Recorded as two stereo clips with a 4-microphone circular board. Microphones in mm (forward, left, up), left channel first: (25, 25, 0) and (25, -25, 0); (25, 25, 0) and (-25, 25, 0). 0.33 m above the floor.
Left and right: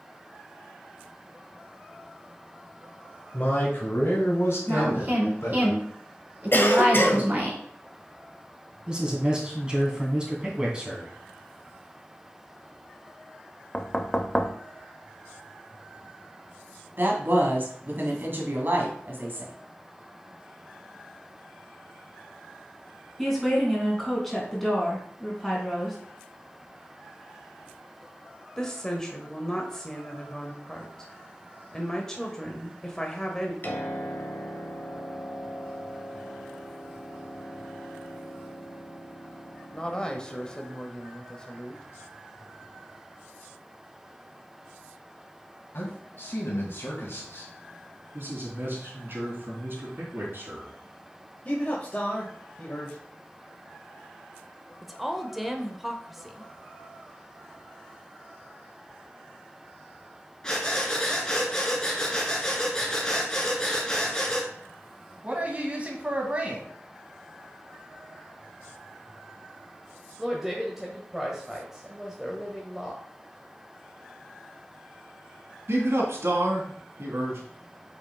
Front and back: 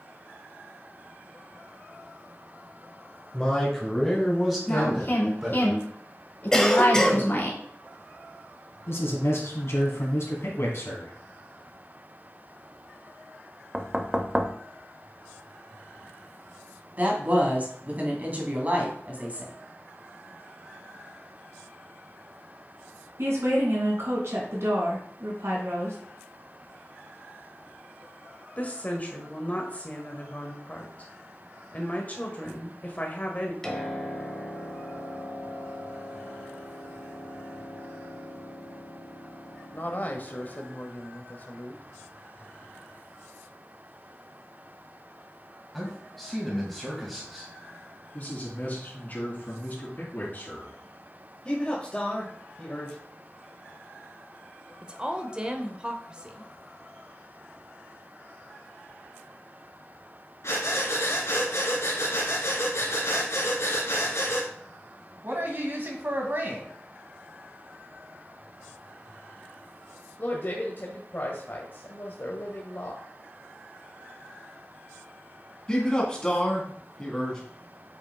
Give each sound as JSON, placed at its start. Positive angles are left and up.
{"t": 3.3, "sound": "a man speaking", "azimuth_deg": 65, "distance_m": 1.5}
{"t": 4.7, "sound": "a woman speaking", "azimuth_deg": -40, "distance_m": 3.5}
{"t": 6.5, "sound": "a cough", "azimuth_deg": 75, "distance_m": 1.4}
{"t": 8.9, "sound": "a man speaking", "azimuth_deg": -20, "distance_m": 2.5}
{"t": 13.7, "sound": "knocking", "azimuth_deg": 135, "distance_m": 0.7}
{"t": 17.0, "sound": "a woman speaking", "azimuth_deg": -130, "distance_m": 2.0}
{"t": 23.2, "sound": "a woman speaking", "azimuth_deg": 175, "distance_m": 3.5}
{"t": 28.6, "sound": "a woman speaking", "azimuth_deg": 25, "distance_m": 1.5}
{"t": 33.6, "sound": "a piano", "azimuth_deg": 75, "distance_m": 1.4}
{"t": 39.7, "sound": "a man speaking", "azimuth_deg": 25, "distance_m": 1.2}
{"t": 45.7, "sound": "a man speaking", "azimuth_deg": 85, "distance_m": 2.5}
{"t": 48.1, "sound": "a man speaking", "azimuth_deg": -55, "distance_m": 3.5}
{"t": 51.5, "sound": "a man speaking", "azimuth_deg": 50, "distance_m": 1.6}
{"t": 54.8, "sound": "a woman speaking", "azimuth_deg": -175, "distance_m": 0.8}
{"t": 60.4, "sound": "breathing", "azimuth_deg": 15, "distance_m": 2.0}
{"t": 65.2, "sound": "a woman speaking", "azimuth_deg": -145, "distance_m": 2.0}
{"t": 70.2, "sound": "a woman speaking", "azimuth_deg": -10, "distance_m": 1.2}
{"t": 75.7, "sound": "a man speaking", "azimuth_deg": -70, "distance_m": 2.5}